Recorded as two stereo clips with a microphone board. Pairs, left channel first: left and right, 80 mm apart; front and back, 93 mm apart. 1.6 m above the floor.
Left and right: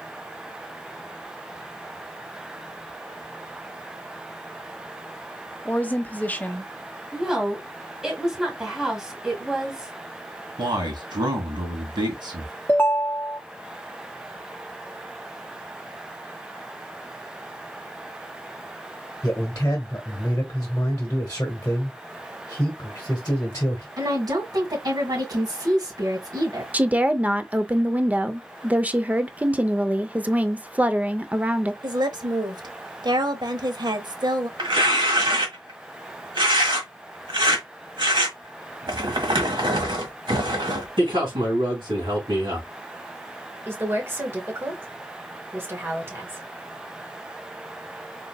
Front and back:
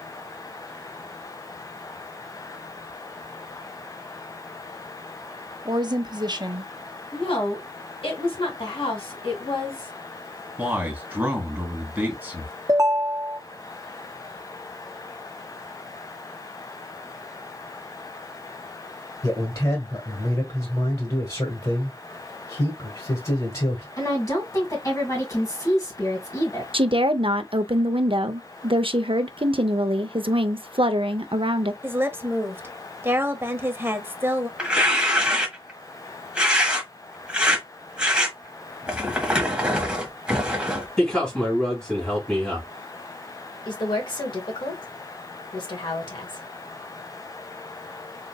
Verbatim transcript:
Oars in position. No, it was not the house. It was... Flies droned over the dates of... Yet when Tad Butler made up his mind to do a certain thing, he persisted until... And I don't think that everybody can see spirits either. She dared not open the window, though she heard continually his wings fluttering around it. His lips moved. Daryl bent his head, still... Take off my rugs and help me up. Is the work so difficult? Mister Howard asked.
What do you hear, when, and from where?
5.7 s a woman speaking: 155° left, 0.7 m
7.1 s a woman speaking: 5° right, 2 m
10.6 s a man speaking: 110° right, 2.5 m
12.7 s a ringtone: 150° left, 0.7 m
19.2 s a man speaking: 35° left, 1.4 m
24.0 s a woman speaking: 55° right, 2.5 m
26.7 s a woman speaking: 160° right, 0.5 m
31.8 s a woman speaking: 115° right, 0.9 m
34.6 s tearing paper: 100° right, 1.3 m
41.0 s a man speaking: 80° right, 2.5 m
43.6 s a woman speaking: 30° right, 1.6 m